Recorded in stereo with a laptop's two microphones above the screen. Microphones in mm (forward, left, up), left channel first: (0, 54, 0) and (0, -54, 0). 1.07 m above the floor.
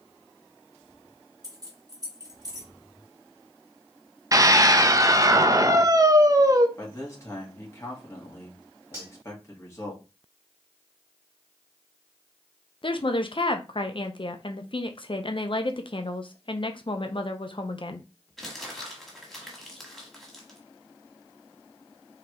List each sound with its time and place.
1.4 s keys jangling: 35° right (ahead or behind), 1.7 m
4.3 s a scream: 30° right (ahead or behind), 0.6 m
6.8 s a man speaking: 25° left (ahead or behind), 2 m
8.9 s cutlery clinking: 20° right (ahead or behind), 1.4 m
12.8 s a woman speaking: 50° left (ahead or behind), 0.6 m
18.4 s crumpling: centre (ahead or behind), 1.1 m